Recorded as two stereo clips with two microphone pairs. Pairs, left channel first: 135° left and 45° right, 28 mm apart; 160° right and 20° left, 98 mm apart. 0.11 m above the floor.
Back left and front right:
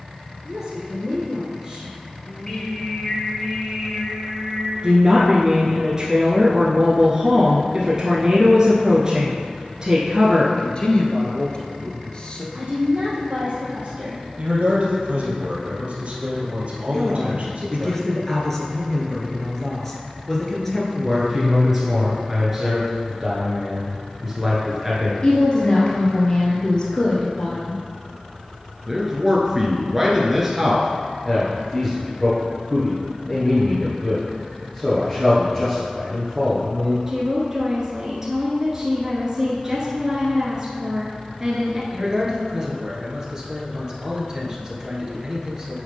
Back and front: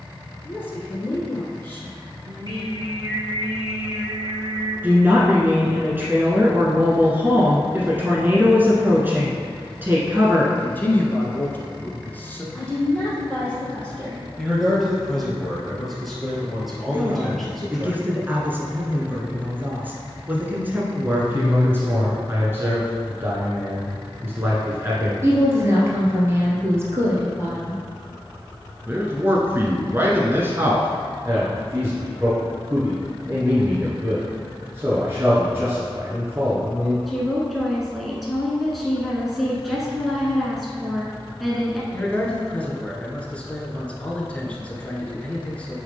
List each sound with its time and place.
0.5 s a woman speaking: 105° right, 1.6 m
2.3 s singing: 65° left, 2.0 m
4.8 s a woman speaking: 20° right, 1.1 m
10.6 s a man speaking: 145° left, 1.3 m
12.5 s a woman speaking: 75° right, 2.5 m
14.4 s a man speaking: 70° right, 2.5 m
16.9 s a woman speaking: 70° left, 1.4 m
21.1 s a man speaking: 15° left, 1.7 m
25.2 s a woman speaking: 80° left, 1.8 m
28.9 s a man speaking: 25° left, 1.1 m
31.2 s a man speaking: 70° left, 2.0 m
37.1 s a woman speaking: 75° right, 1.2 m
41.9 s a man speaking: 95° right, 1.4 m